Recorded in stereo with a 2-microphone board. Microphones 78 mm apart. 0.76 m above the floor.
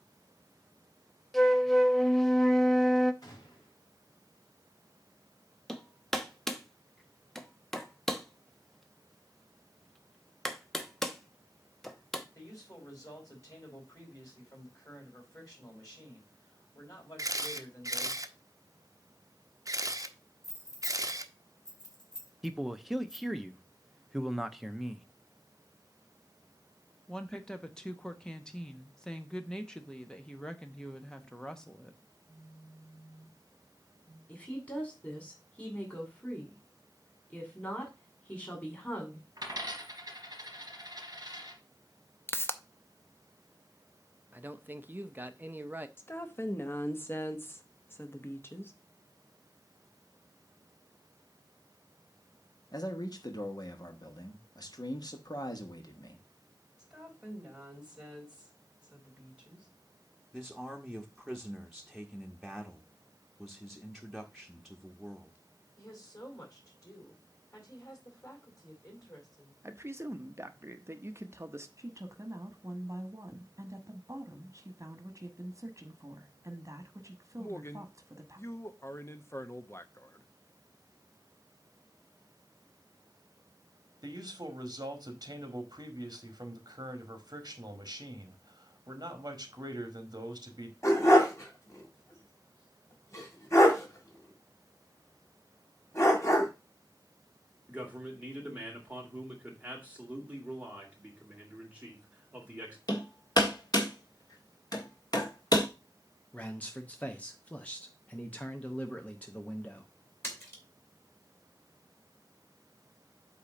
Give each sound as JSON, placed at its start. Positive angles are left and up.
{"t": 1.3, "sound": "a flute", "side_deg": 5, "distance_m": 0.6}
{"t": 3.2, "sound": "a gunshot", "side_deg": 50, "distance_m": 3.5}
{"t": 5.7, "sound": "hammering", "side_deg": 5, "distance_m": 1.0}
{"t": 12.3, "sound": "a man speaking", "side_deg": 45, "distance_m": 4.0}
{"t": 17.2, "sound": "a camera shutter", "side_deg": -45, "distance_m": 0.7}
{"t": 20.4, "sound": "keys jangling", "side_deg": 55, "distance_m": 3.0}
{"t": 22.4, "sound": "a man speaking", "side_deg": -5, "distance_m": 0.8}
{"t": 27.1, "sound": "a woman speaking", "side_deg": 10, "distance_m": 1.0}
{"t": 32.1, "sound": "a phone buzzing", "side_deg": 45, "distance_m": 4.0}
{"t": 34.3, "sound": "a woman speaking", "side_deg": 20, "distance_m": 2.5}
{"t": 39.4, "sound": "a dropped coin", "side_deg": -50, "distance_m": 2.5}
{"t": 42.3, "sound": "a pop", "side_deg": 30, "distance_m": 0.5}
{"t": 44.3, "sound": "a man speaking", "side_deg": -25, "distance_m": 0.7}
{"t": 46.0, "sound": "a woman speaking", "side_deg": 30, "distance_m": 1.0}
{"t": 52.7, "sound": "a man speaking", "side_deg": 60, "distance_m": 1.5}
{"t": 56.8, "sound": "a woman speaking", "side_deg": -10, "distance_m": 3.0}
{"t": 60.3, "sound": "a man speaking", "side_deg": 0, "distance_m": 0.9}
{"t": 65.8, "sound": "a woman speaking", "side_deg": 45, "distance_m": 4.5}
{"t": 69.6, "sound": "a man speaking", "side_deg": -35, "distance_m": 0.8}
{"t": 71.8, "sound": "a woman speaking", "side_deg": -40, "distance_m": 1.0}
{"t": 77.4, "sound": "a man speaking", "side_deg": 35, "distance_m": 0.7}
{"t": 84.0, "sound": "a man speaking", "side_deg": -60, "distance_m": 1.7}
{"t": 90.8, "sound": "a dog barking", "side_deg": 40, "distance_m": 2.0}
{"t": 97.7, "sound": "a man speaking", "side_deg": -20, "distance_m": 3.0}
{"t": 102.9, "sound": "hammering", "side_deg": 55, "distance_m": 1.8}
{"t": 106.3, "sound": "a man speaking", "side_deg": 20, "distance_m": 0.9}
{"t": 110.2, "sound": "a splash", "side_deg": 30, "distance_m": 2.5}